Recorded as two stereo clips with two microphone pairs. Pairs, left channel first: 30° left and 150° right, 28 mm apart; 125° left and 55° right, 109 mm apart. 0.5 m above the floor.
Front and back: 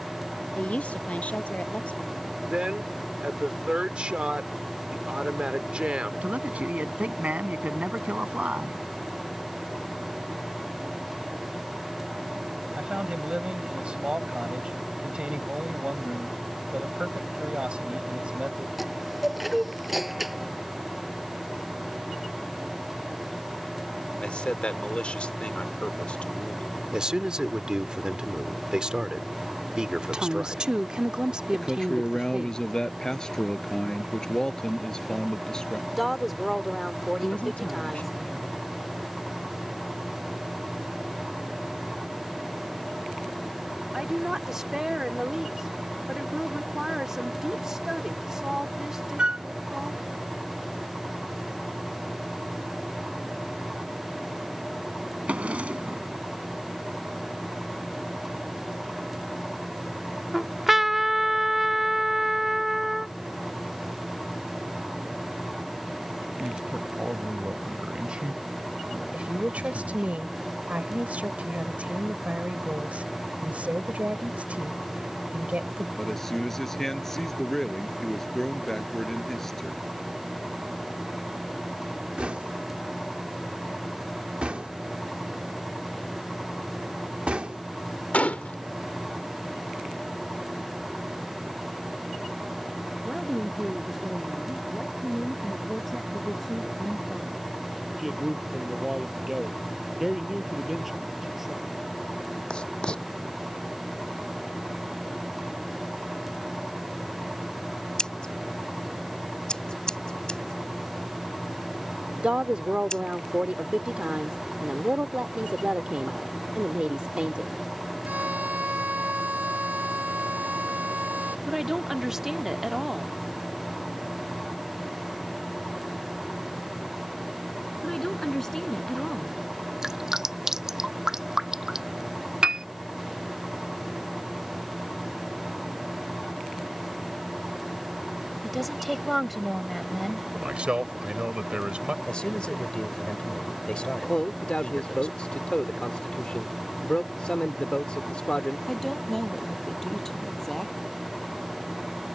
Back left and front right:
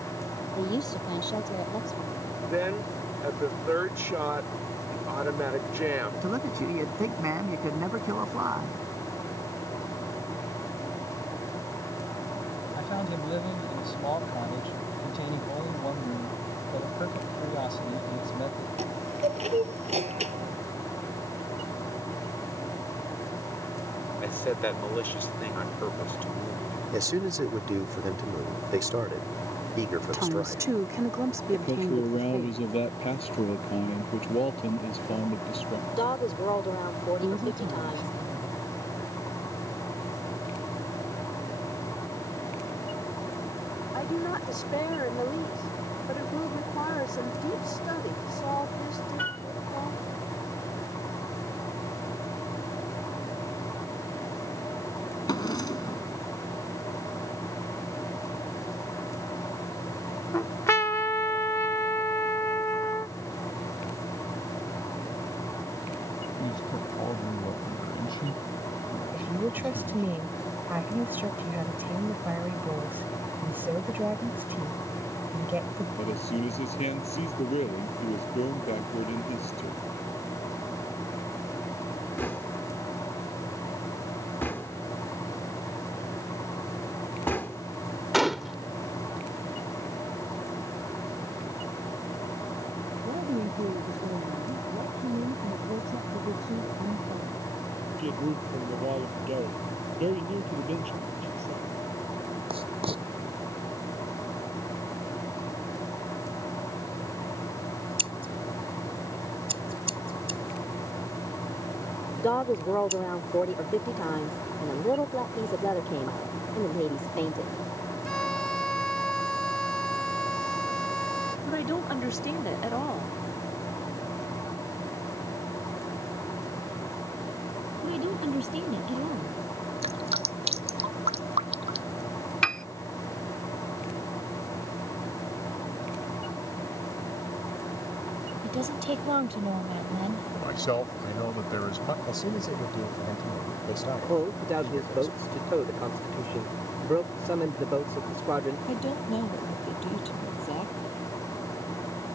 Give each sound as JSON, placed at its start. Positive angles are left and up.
{"t": 0.6, "sound": "a woman speaking", "azimuth_deg": 70}
{"t": 2.5, "sound": "a woman speaking", "azimuth_deg": -115}
{"t": 6.2, "sound": "a man speaking", "azimuth_deg": -115}
{"t": 12.8, "sound": "a man speaking", "azimuth_deg": 165}
{"t": 18.8, "sound": "a chime", "azimuth_deg": -65}
{"t": 24.2, "sound": "a man speaking", "azimuth_deg": 55}
{"t": 26.9, "sound": "a man speaking", "azimuth_deg": -100}
{"t": 30.0, "sound": "a woman speaking", "azimuth_deg": -105}
{"t": 31.5, "sound": "a man speaking", "azimuth_deg": 100}
{"t": 35.9, "sound": "a woman speaking", "azimuth_deg": 125}
{"t": 37.2, "sound": "a woman speaking", "azimuth_deg": -10}
{"t": 43.9, "sound": "a woman speaking", "azimuth_deg": 150}
{"t": 49.2, "sound": "a flute", "azimuth_deg": -170}
{"t": 55.3, "sound": "a drawer", "azimuth_deg": 175}
{"t": 60.3, "sound": "a trumpet", "azimuth_deg": 145}
{"t": 66.4, "sound": "a man speaking", "azimuth_deg": 165}
{"t": 69.1, "sound": "a woman speaking", "azimuth_deg": -125}
{"t": 76.0, "sound": "a man speaking", "azimuth_deg": 110}
{"t": 82.2, "sound": "knocking", "azimuth_deg": -170}
{"t": 88.1, "sound": "a gunshot", "azimuth_deg": 30}
{"t": 93.0, "sound": "a woman speaking", "azimuth_deg": -55}
{"t": 98.0, "sound": "a man speaking", "azimuth_deg": -70}
{"t": 102.5, "sound": "writing", "azimuth_deg": -25}
{"t": 108.0, "sound": "scissors", "azimuth_deg": -30}
{"t": 112.2, "sound": "a woman speaking", "azimuth_deg": -170}
{"t": 118.0, "sound": "a violin", "azimuth_deg": -155}
{"t": 121.5, "sound": "a woman speaking", "azimuth_deg": 155}
{"t": 127.8, "sound": "a woman speaking", "azimuth_deg": -40}
{"t": 129.8, "sound": "dripping", "azimuth_deg": -75}
{"t": 132.4, "sound": "a piano", "azimuth_deg": -155}
{"t": 138.4, "sound": "a woman speaking", "azimuth_deg": -60}
{"t": 140.3, "sound": "a man speaking", "azimuth_deg": 170}
{"t": 142.1, "sound": "a man speaking", "azimuth_deg": 80}
{"t": 144.1, "sound": "a man speaking", "azimuth_deg": 0}
{"t": 148.7, "sound": "a woman speaking", "azimuth_deg": 110}